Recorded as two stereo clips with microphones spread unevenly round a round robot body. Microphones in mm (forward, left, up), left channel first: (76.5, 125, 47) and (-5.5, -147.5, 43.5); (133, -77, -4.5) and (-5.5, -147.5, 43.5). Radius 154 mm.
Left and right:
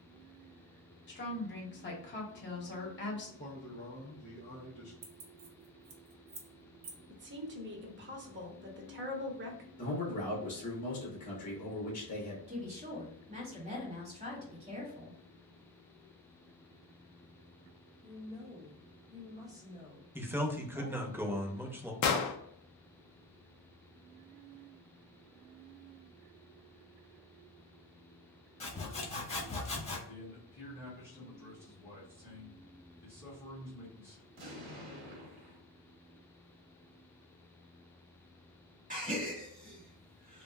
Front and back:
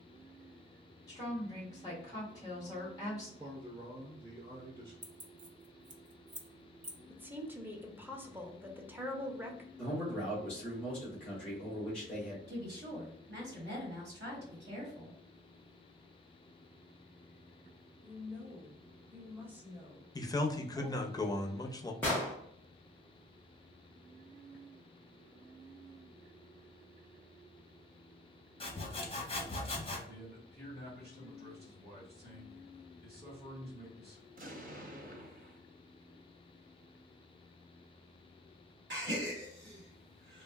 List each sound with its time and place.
1.1 s a woman speaking: 45° left, 1.2 m
3.4 s a man speaking: 135° left, 0.8 m
5.0 s keys jangling: 105° right, 0.7 m
7.1 s a woman speaking: 65° right, 0.8 m
9.8 s a man speaking: 60° left, 1.2 m
12.5 s a woman speaking: 170° right, 1.6 m
18.0 s a woman speaking: 50° right, 1.1 m
20.1 s a man speaking: 25° right, 0.7 m
22.0 s an explosion: 105° left, 0.5 m
28.6 s sawing: 10° left, 1.1 m
30.1 s a man speaking: 175° left, 1.6 m
34.3 s an explosion: 115° right, 0.9 m
38.9 s a gasp: 170° right, 1.6 m